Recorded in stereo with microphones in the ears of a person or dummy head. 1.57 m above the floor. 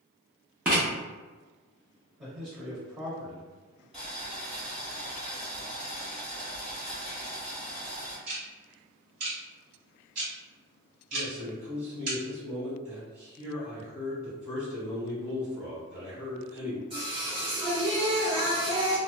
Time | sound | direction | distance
0.7 | writing | 5° right (ahead or behind) | 0.7 m
2.2 | a man speaking | 15° right (ahead or behind) | 1.0 m
3.9 | boiling | 5° right (ahead or behind) | 1.6 m
8.3 | ticking | 50° right (ahead or behind) | 1.4 m
11.1 | a man speaking | 10° right (ahead or behind) | 1.4 m
16.9 | singing | 35° right (ahead or behind) | 0.9 m